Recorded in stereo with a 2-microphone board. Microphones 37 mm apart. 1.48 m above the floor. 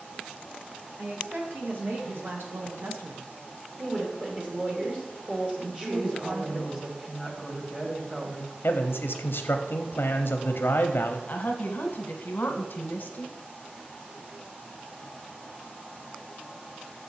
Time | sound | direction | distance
1.0 | a woman speaking | 55° right (ahead or behind) | 2.5 m
3.8 | a woman speaking | 40° right (ahead or behind) | 1.9 m
5.7 | a woman speaking | 20° right (ahead or behind) | 1.7 m
8.6 | a man speaking | 70° left (ahead or behind) | 0.5 m
11.3 | a woman speaking | 55° left (ahead or behind) | 0.9 m